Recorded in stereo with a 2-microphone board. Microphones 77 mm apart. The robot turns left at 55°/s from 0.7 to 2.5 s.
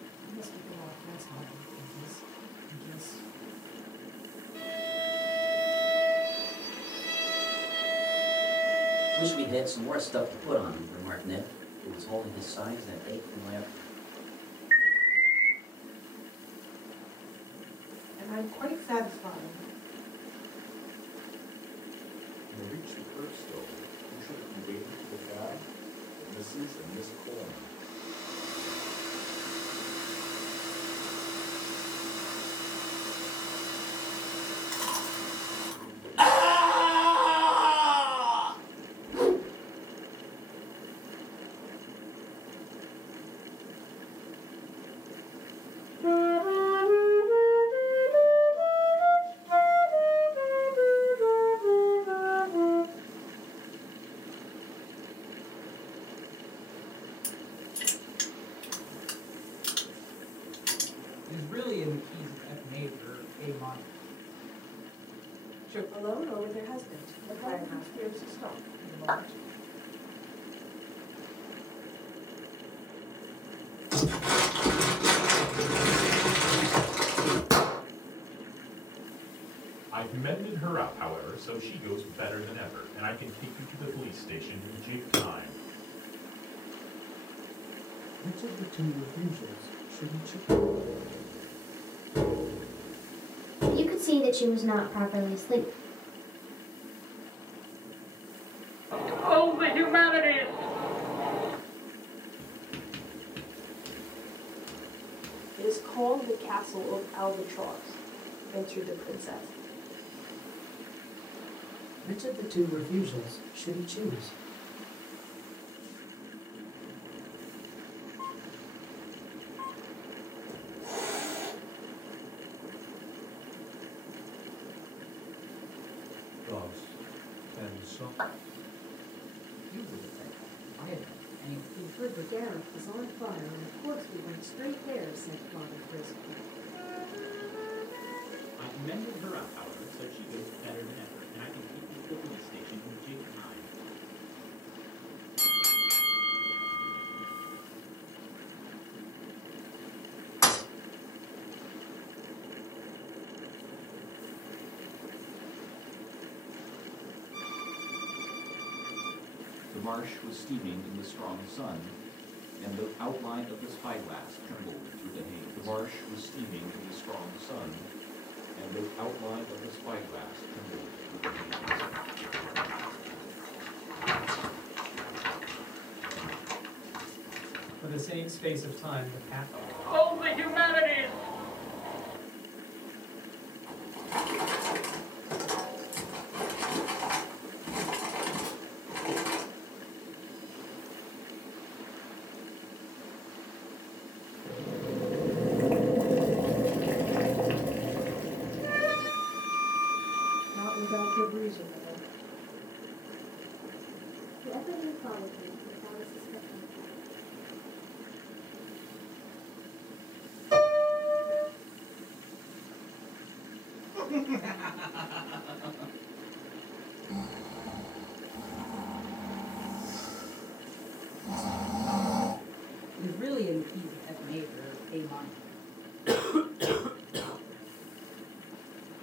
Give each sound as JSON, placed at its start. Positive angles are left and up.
{"t": 0.2, "sound": "a woman speaking", "side_deg": 10, "distance_m": 1.6}
{"t": 4.5, "sound": "a violin", "side_deg": 25, "distance_m": 1.3}
{"t": 9.2, "sound": "a man speaking", "side_deg": -15, "distance_m": 1.8}
{"t": 14.7, "sound": "an alarm", "side_deg": -35, "distance_m": 1.0}
{"t": 18.2, "sound": "a woman speaking", "side_deg": 15, "distance_m": 1.2}
{"t": 22.5, "sound": "a man speaking", "side_deg": -20, "distance_m": 1.3}
{"t": 27.8, "sound": "a hair dryer", "side_deg": -40, "distance_m": 1.1}
{"t": 34.7, "sound": "chewing", "side_deg": 5, "distance_m": 1.3}
{"t": 36.2, "sound": "a scream", "side_deg": -15, "distance_m": 1.1}
{"t": 39.1, "sound": "a whoosh", "side_deg": -35, "distance_m": 2.0}
{"t": 46.0, "sound": "a flute", "side_deg": -50, "distance_m": 1.2}
{"t": 57.2, "sound": "crushing", "side_deg": 10, "distance_m": 1.5}
{"t": 61.3, "sound": "a woman speaking", "side_deg": -30, "distance_m": 1.9}
{"t": 65.9, "sound": "a woman speaking", "side_deg": 10, "distance_m": 1.2}
{"t": 67.3, "sound": "a woman speaking", "side_deg": -45, "distance_m": 1.3}
{"t": 69.1, "sound": "a clap", "side_deg": -20, "distance_m": 1.2}
{"t": 73.9, "sound": "crumpling", "side_deg": -30, "distance_m": 1.5}
{"t": 77.5, "sound": "an explosion", "side_deg": -45, "distance_m": 0.7}
{"t": 79.9, "sound": "a man speaking", "side_deg": -40, "distance_m": 2.0}
{"t": 85.1, "sound": "breaking glass", "side_deg": 35, "distance_m": 0.8}
{"t": 88.2, "sound": "a man speaking", "side_deg": -30, "distance_m": 1.1}
{"t": 90.5, "sound": "tapping", "side_deg": -30, "distance_m": 2.0}
{"t": 93.7, "sound": "a woman speaking", "side_deg": -45, "distance_m": 1.5}
{"t": 98.9, "sound": "a shout", "side_deg": -20, "distance_m": 1.1}
{"t": 102.4, "sound": "writing", "side_deg": -25, "distance_m": 0.6}
{"t": 105.6, "sound": "a woman speaking", "side_deg": 15, "distance_m": 1.1}
{"t": 112.0, "sound": "a man speaking", "side_deg": -5, "distance_m": 1.5}
{"t": 118.2, "sound": "a camera shutter", "side_deg": -20, "distance_m": 0.8}
{"t": 120.5, "sound": "a hiss", "side_deg": -30, "distance_m": 0.5}
{"t": 126.5, "sound": "a man speaking", "side_deg": -35, "distance_m": 1.8}
{"t": 128.2, "sound": "a clap", "side_deg": -45, "distance_m": 1.7}
{"t": 129.7, "sound": "a man speaking", "side_deg": -30, "distance_m": 1.6}
{"t": 131.8, "sound": "a woman speaking", "side_deg": -20, "distance_m": 1.2}
{"t": 136.7, "sound": "a flute", "side_deg": 20, "distance_m": 1.4}
{"t": 138.6, "sound": "a man speaking", "side_deg": 25, "distance_m": 1.4}
{"t": 145.4, "sound": "a bell", "side_deg": -5, "distance_m": 0.9}
{"t": 150.4, "sound": "a thud", "side_deg": 35, "distance_m": 0.7}
{"t": 157.3, "sound": "a violin", "side_deg": -40, "distance_m": 2.0}
{"t": 159.7, "sound": "a man speaking", "side_deg": -10, "distance_m": 1.9}
{"t": 165.6, "sound": "a man speaking", "side_deg": -10, "distance_m": 1.0}
{"t": 171.2, "sound": "a rattle", "side_deg": 10, "distance_m": 1.1}
{"t": 177.8, "sound": "a man speaking", "side_deg": -20, "distance_m": 1.6}
{"t": 179.5, "sound": "a shout", "side_deg": 5, "distance_m": 1.1}
{"t": 183.7, "sound": "a drawer", "side_deg": -20, "distance_m": 1.0}
{"t": 188.4, "sound": "a snare drum", "side_deg": 45, "distance_m": 0.7}
{"t": 194.4, "sound": "boiling", "side_deg": -25, "distance_m": 0.5}
{"t": 198.6, "sound": "a flute", "side_deg": -45, "distance_m": 0.7}
{"t": 200.5, "sound": "a woman speaking", "side_deg": -45, "distance_m": 1.6}
{"t": 204.4, "sound": "a woman speaking", "side_deg": -40, "distance_m": 1.7}
{"t": 210.5, "sound": "a piano", "side_deg": -55, "distance_m": 1.4}
{"t": 213.9, "sound": "laughter", "side_deg": -30, "distance_m": 1.4}
{"t": 217.1, "sound": "snoring", "side_deg": -45, "distance_m": 1.3}
{"t": 223.0, "sound": "a woman speaking", "side_deg": 20, "distance_m": 1.1}
{"t": 226.1, "sound": "a cough", "side_deg": -15, "distance_m": 1.2}